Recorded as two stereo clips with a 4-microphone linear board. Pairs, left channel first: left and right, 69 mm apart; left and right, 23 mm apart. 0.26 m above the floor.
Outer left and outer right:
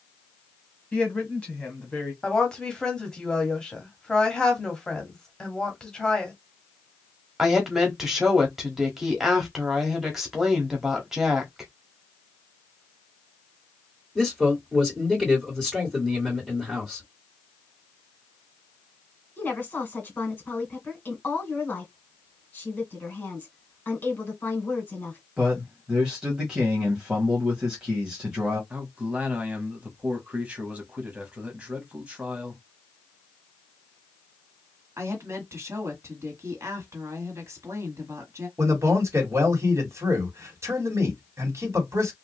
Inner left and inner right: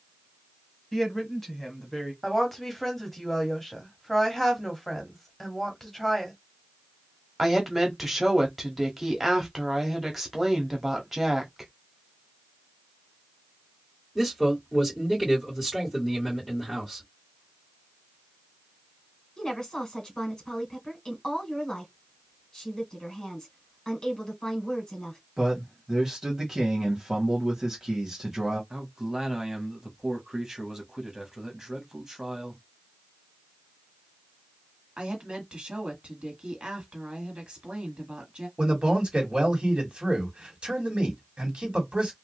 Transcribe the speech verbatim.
She had written to him the very I want to be friends with you, Alyosha, for I have no friends, and want to try it. I had meant to show it to Dickie after I had explained about Jack. This vote was indicative of the strength of the amendment in the House. You never saw such bonnets, Polly Pepper, in all your life. She lifted her hands, unable to find words enough. But there stood the king and fumbled with his keys to draw up. How glad I am that the poor creature was acquitted after that dreadful trial. I had meant to show it to Dickie after I had explained about Jack. When the bones get well heated through, turn the meat and keep a brisk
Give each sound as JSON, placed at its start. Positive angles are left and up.
{"t": 0.9, "sound": "a woman speaking", "side_deg": 20, "distance_m": 1.6}
{"t": 2.2, "sound": "a woman speaking", "side_deg": 10, "distance_m": 1.1}
{"t": 7.4, "sound": "a woman speaking", "side_deg": -5, "distance_m": 1.1}
{"t": 14.2, "sound": "a man speaking", "side_deg": 0, "distance_m": 2.5}
{"t": 19.4, "sound": "a woman speaking", "side_deg": 30, "distance_m": 2.0}
{"t": 25.4, "sound": "a man speaking", "side_deg": -10, "distance_m": 1.3}
{"t": 28.7, "sound": "a man speaking", "side_deg": -20, "distance_m": 1.2}
{"t": 35.0, "sound": "a woman speaking", "side_deg": -45, "distance_m": 1.6}
{"t": 38.6, "sound": "a man speaking", "side_deg": -45, "distance_m": 1.7}